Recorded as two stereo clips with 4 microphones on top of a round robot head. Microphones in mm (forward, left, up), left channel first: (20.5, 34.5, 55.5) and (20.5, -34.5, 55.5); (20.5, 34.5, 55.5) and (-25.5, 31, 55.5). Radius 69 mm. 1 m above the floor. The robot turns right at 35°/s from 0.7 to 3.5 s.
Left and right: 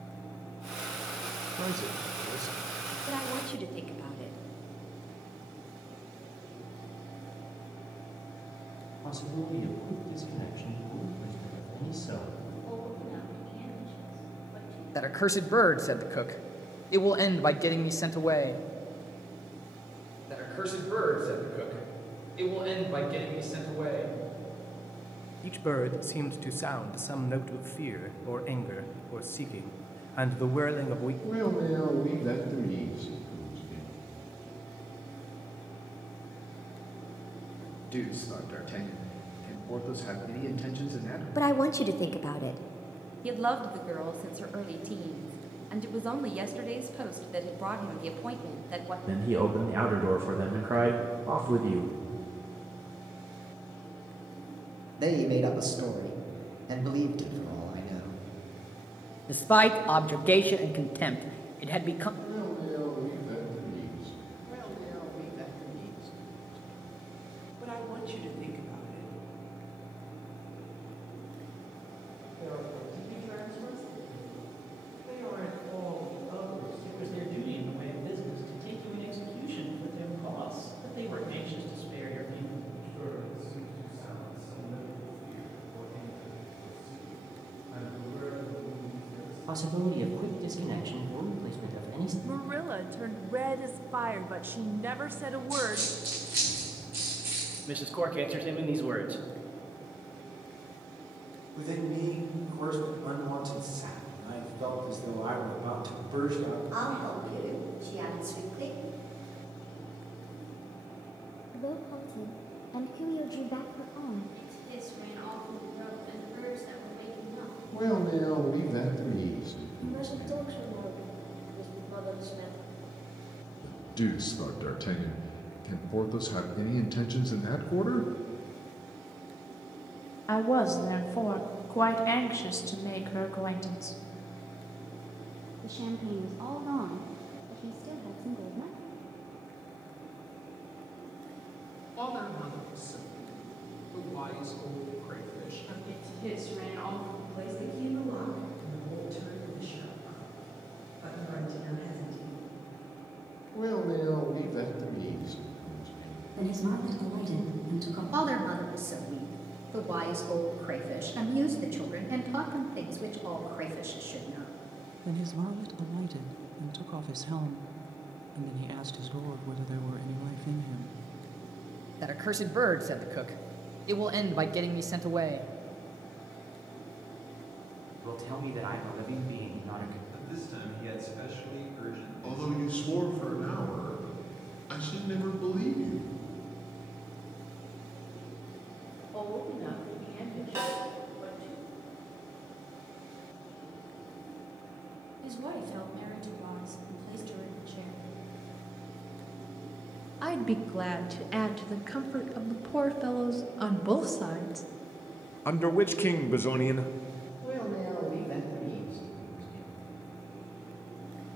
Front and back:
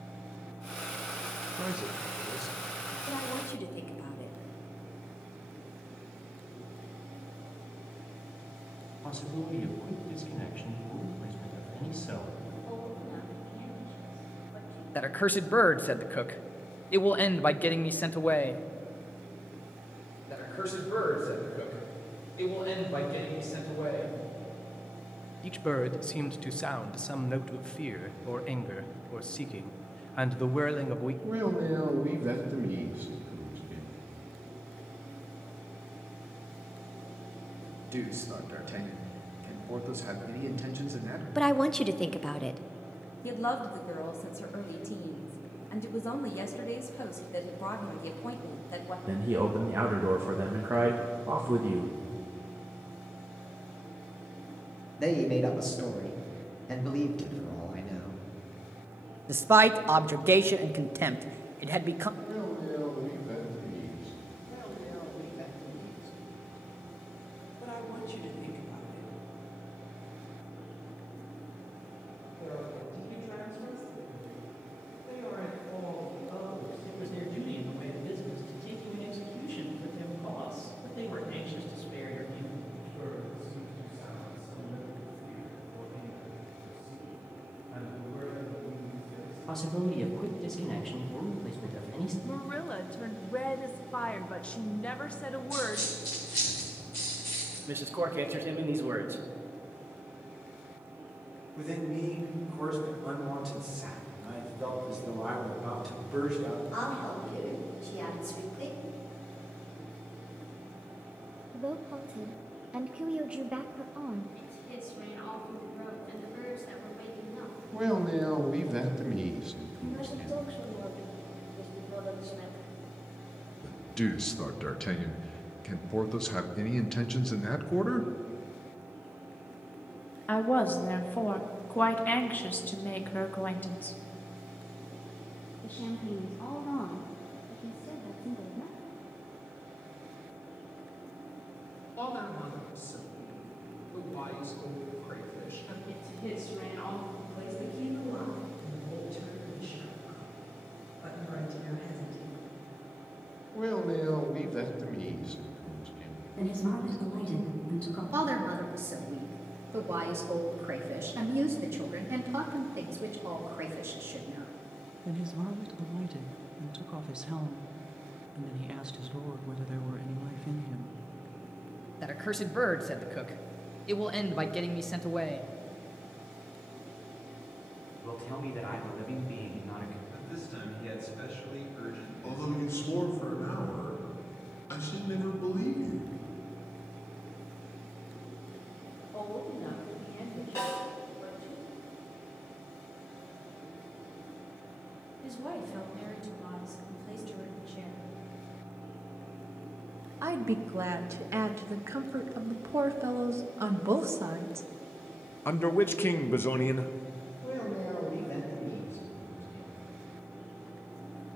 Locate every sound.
1.6 s a man speaking: 115° right, 1.0 m; by 3.0 s 70° right, 1.0 m
3.1 s a woman speaking: straight ahead, 1.3 m; by 4.4 s 15° left, 1.3 m
9.0 s a man speaking: 60° left, 2.5 m
12.7 s a woman speaking: 15° left, 3 m
14.9 s a man speaking: 50° left, 0.6 m
20.3 s a man speaking: 10° right, 4.5 m
25.4 s a man speaking: 60° left, 0.8 m
31.2 s a man speaking: 165° left, 1.3 m
37.6 s a man speaking: 155° left, 1.7 m
41.4 s a woman speaking: 75° left, 0.6 m
43.2 s a woman speaking: 20° right, 1.4 m
49.1 s a man speaking: 140° right, 1.0 m
55.0 s a man speaking: 75° right, 1.8 m
59.3 s a man speaking: 155° left, 0.6 m
62.2 s a man speaking: 80° right, 6 m
64.5 s a man speaking: 5° right, 2.5 m
67.6 s a woman speaking: 15° right, 3 m
72.4 s a woman speaking: 35° right, 3.5 m
76.8 s a man speaking: 35° right, 5.5 m
82.7 s a man speaking: 45° right, 5 m
89.5 s a man speaking: 75° right, 2 m
92.2 s a woman speaking: 45° right, 0.8 m
95.5 s a dropped coin: 40° right, 5 m
97.7 s a man speaking: 160° right, 1.3 m
101.5 s a man speaking: 85° right, 3.5 m
106.7 s a woman speaking: 40° right, 6.5 m
111.5 s a woman speaking: 120° left, 0.6 m
114.3 s a woman speaking: 55° right, 6 m
117.7 s a man speaking: 110° left, 1.7 m
119.8 s a woman speaking: 65° right, 3 m
123.6 s a man speaking: 80° left, 0.8 m
130.3 s a woman speaking: 45° left, 1.5 m
135.6 s a woman speaking: 50° right, 0.9 m
142.0 s a woman speaking: 30° left, 3.5 m
145.9 s a woman speaking: 20° right, 2.5 m
147.2 s a woman speaking: 55° right, 6 m
153.5 s a man speaking: 70° left, 1.9 m
156.4 s a woman speaking: 60° right, 3 m
158.1 s a woman speaking: 150° right, 1.8 m
165.1 s a woman speaking: 105° right, 0.6 m
172.0 s a man speaking: 75° right, 0.6 m
178.0 s a man speaking: 60° right, 2 m
180.1 s a man speaking: 45° right, 6 m
182.2 s a man speaking: 20° left, 2.5 m
189.1 s a woman speaking: 5° left, 3.5 m
190.6 s a snare drum: 35° right, 5.5 m
195.2 s a woman speaking: 80° right, 2 m
200.2 s a woman speaking: straight behind, 1.0 m
205.4 s a man speaking: 35° left, 0.8 m
207.4 s a man speaking: 20° left, 3.5 m